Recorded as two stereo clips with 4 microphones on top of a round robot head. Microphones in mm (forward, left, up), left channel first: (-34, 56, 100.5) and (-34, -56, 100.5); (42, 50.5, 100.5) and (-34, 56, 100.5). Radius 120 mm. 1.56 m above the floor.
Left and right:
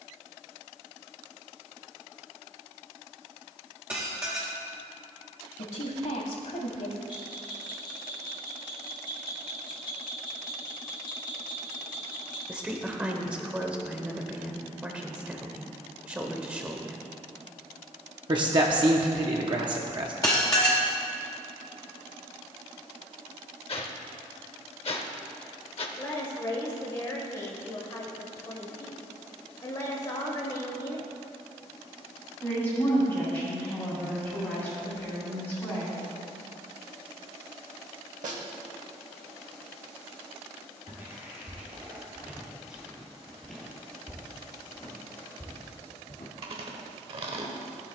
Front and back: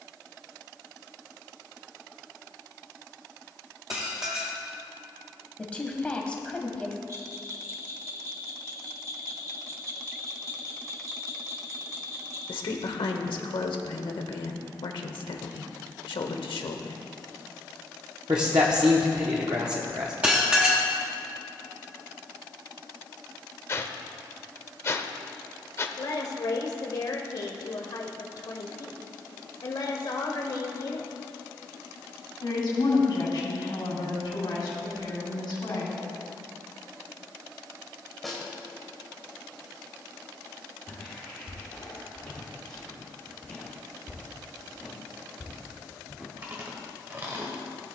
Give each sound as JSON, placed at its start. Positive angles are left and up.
{"t": 3.9, "sound": "dishes clattering", "azimuth_deg": -150, "distance_m": 0.8}
{"t": 5.6, "sound": "a woman speaking", "azimuth_deg": 70, "distance_m": 1.5}
{"t": 7.1, "sound": "a bell", "azimuth_deg": 135, "distance_m": 2.5}
{"t": 12.5, "sound": "a woman speaking", "azimuth_deg": -10, "distance_m": 0.9}
{"t": 18.3, "sound": "a man speaking", "azimuth_deg": -130, "distance_m": 0.7}
{"t": 20.2, "sound": "dishes clattering", "azimuth_deg": 125, "distance_m": 0.5}
{"t": 23.7, "sound": "a whoosh", "azimuth_deg": 50, "distance_m": 0.7}
{"t": 26.0, "sound": "a woman speaking", "azimuth_deg": 30, "distance_m": 0.9}
{"t": 32.4, "sound": "a woman speaking", "azimuth_deg": 15, "distance_m": 3.0}
{"t": 38.2, "sound": "a snare drum", "azimuth_deg": -90, "distance_m": 1.2}
{"t": 40.9, "sound": "footsteps", "azimuth_deg": -50, "distance_m": 2.0}
{"t": 46.4, "sound": "chewing", "azimuth_deg": -130, "distance_m": 1.1}